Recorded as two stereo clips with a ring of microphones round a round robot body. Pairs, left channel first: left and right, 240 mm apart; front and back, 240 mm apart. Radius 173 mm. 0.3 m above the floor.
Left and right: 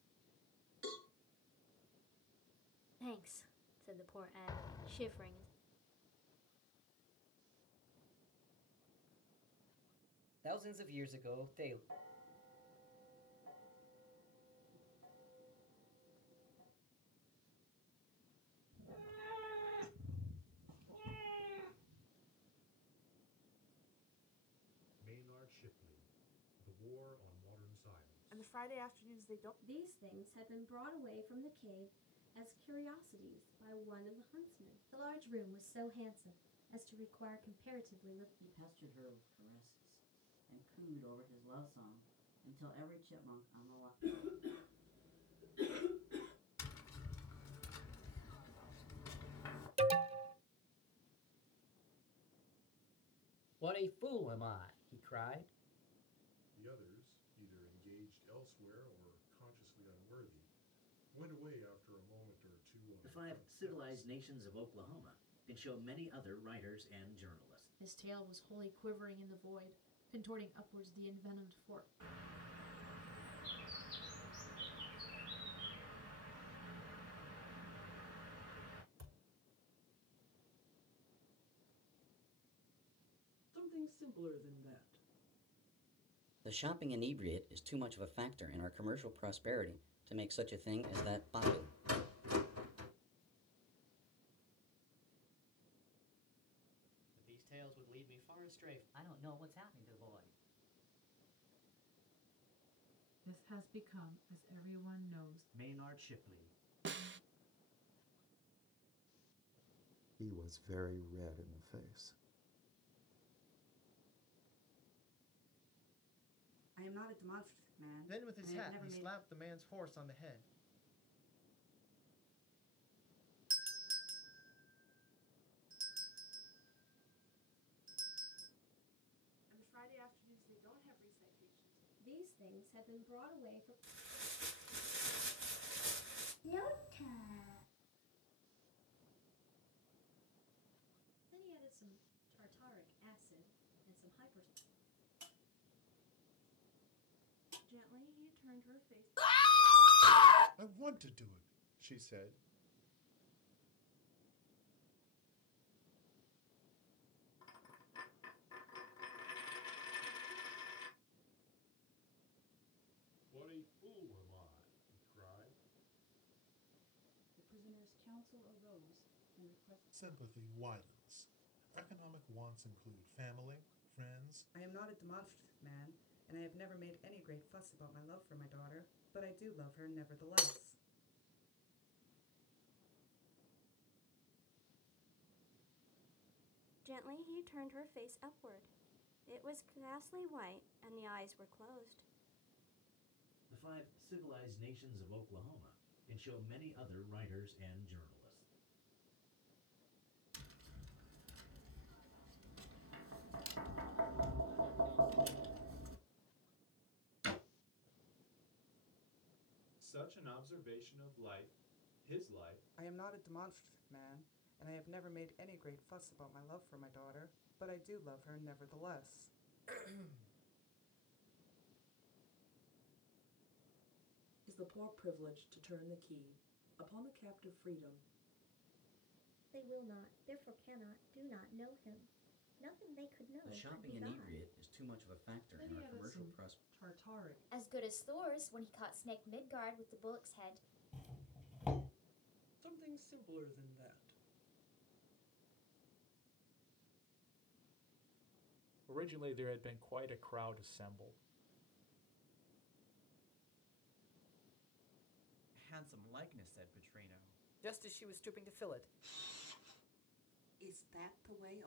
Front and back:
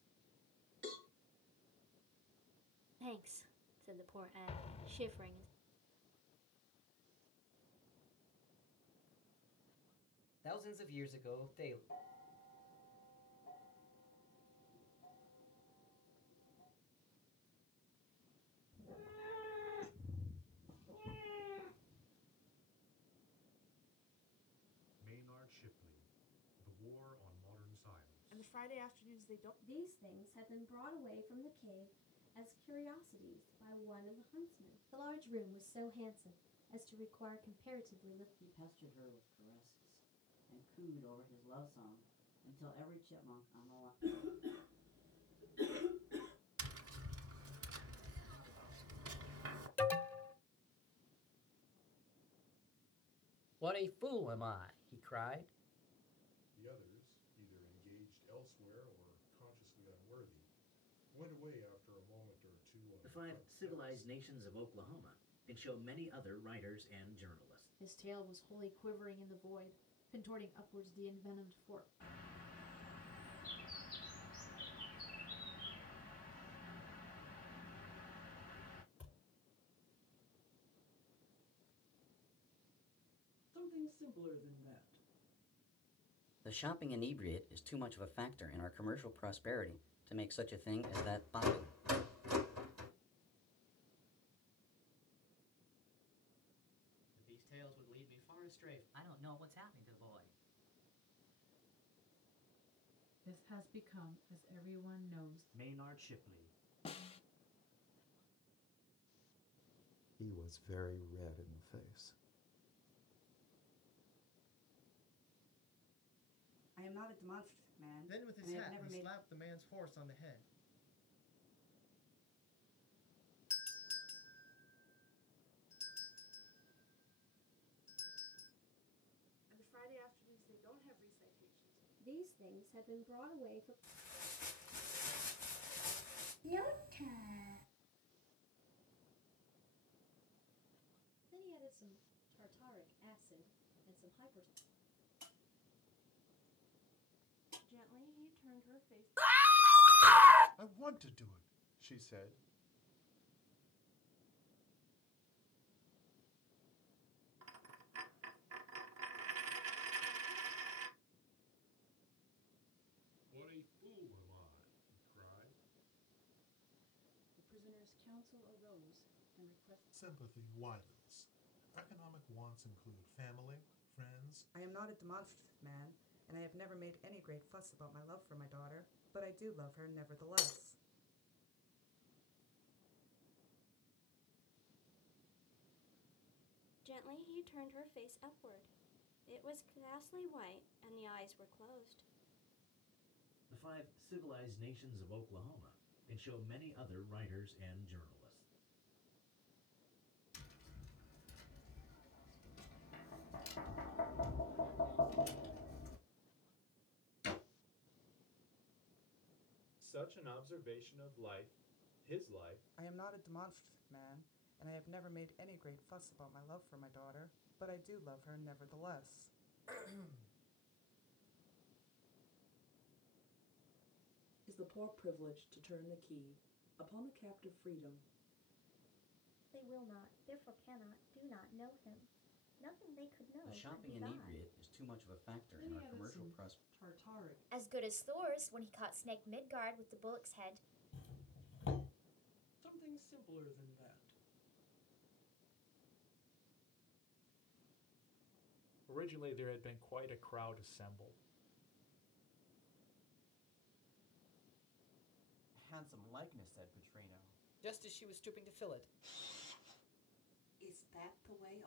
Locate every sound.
0.8 s a cowbell: 125° right, 5 m
3.0 s a woman speaking: 175° left, 1.0 m
4.5 s an explosion: 30° left, 0.7 m
10.4 s a man speaking: 50° right, 1.7 m
11.9 s a bell: 65° right, 1.8 m
18.7 s a cat meowing: 95° right, 2.0 m
25.0 s a man speaking: 145° right, 3.5 m
28.3 s a woman speaking: 20° left, 1.4 m
29.6 s a woman speaking: 85° right, 3.5 m
34.9 s a woman speaking: 115° right, 2.5 m
38.4 s a man speaking: 70° right, 2.5 m
44.0 s a cough: 120° right, 5 m
46.6 s tapping: 170° left, 1.4 m
49.8 s an alarm: 75° right, 0.9 m
53.6 s a man speaking: 90° left, 0.9 m
56.6 s a man speaking: 115° right, 5 m
63.0 s a man speaking: 130° right, 5 m
67.8 s a woman speaking: 85° right, 2.5 m
72.0 s a bird: 85° right, 5 m
79.0 s a thud: 95° right, 5 m
83.5 s a woman speaking: 115° right, 3 m
86.5 s a man speaking: 75° right, 0.9 m
90.8 s a rattle: 135° right, 4 m
97.2 s a man speaking: 45° right, 2.5 m
98.9 s a man speaking: 170° right, 1.9 m
103.2 s a woman speaking: 130° right, 3.5 m
105.5 s a man speaking: 120° right, 3 m
106.8 s a snare drum: 65° right, 0.6 m
110.2 s a man speaking: 45° right, 0.9 m
116.8 s a woman speaking: 95° right, 3.5 m
118.1 s a man speaking: 5° left, 1.8 m
123.5 s a doorbell: 95° right, 2.5 m
129.5 s a woman speaking: 135° right, 4.5 m
132.0 s a woman speaking: 120° right, 4.5 m
133.8 s tearing paper: 80° right, 3 m
136.4 s a child speaking: 135° left, 1.3 m
141.3 s a woman speaking: 110° right, 4.5 m
144.6 s a crack: 115° right, 4.5 m
147.7 s a woman speaking: 95° right, 2 m
149.2 s a scream: 110° left, 0.9 m
150.6 s a man speaking: 85° right, 1.0 m
157.4 s a dropped coin: 170° left, 1.2 m
163.3 s a man speaking: 150° left, 2.5 m
167.4 s a woman speaking: 135° right, 3.5 m
169.9 s a man speaking: 50° right, 1.4 m
174.5 s a woman speaking: 130° left, 1.7 m
180.4 s breaking glass: 5° right, 1.1 m
186.8 s a woman speaking: 25° right, 1.0 m
193.5 s a man speaking: 140° right, 4 m
200.3 s tapping: 70° right, 2 m
207.2 s a door slam: 65° right, 3 m
209.8 s a man speaking: 125° right, 5 m
212.8 s a woman speaking: 45° left, 1.0 m
219.7 s throat clearing: 110° right, 1.6 m
224.5 s a woman speaking: 95° right, 5 m
229.5 s a woman speaking: 75° right, 1.4 m
233.4 s a man speaking: 90° right, 1.8 m
235.6 s a woman speaking: 95° right, 3.5 m
237.5 s a woman speaking: 150° left, 1.6 m
240.9 s a doorbell: 5° right, 3 m
242.6 s a woman speaking: 60° right, 2 m
248.9 s a man speaking: 45° right, 1.1 m
255.6 s a woman speaking: 110° right, 1.3 m
257.6 s a man speaking: 20° left, 1.0 m
259.0 s a camera shutter: 115° right, 3.5 m
260.6 s a woman speaking: 55° right, 3 m